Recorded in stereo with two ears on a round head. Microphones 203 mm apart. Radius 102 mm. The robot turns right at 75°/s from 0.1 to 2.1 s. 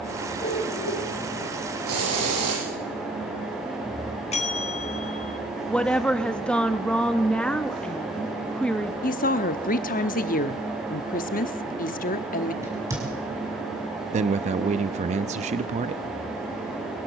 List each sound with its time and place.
0.4 s a whoosh: 30° left, 10 m; by 1.1 s 85° left, 10 m
1.9 s a hiss: 65° right (ahead or behind), 7.5 m; by 2.6 s 80° right, 7.5 m
4.3 s a bell: 30° left (ahead or behind), 1.1 m
5.7 s a woman speaking: 5° left (ahead or behind), 1.2 m
9.0 s a woman speaking: 35° left (ahead or behind), 1.1 m
12.6 s a crack: 15° right (ahead or behind), 6.5 m
14.1 s a man speaking: 30° right (ahead or behind), 0.6 m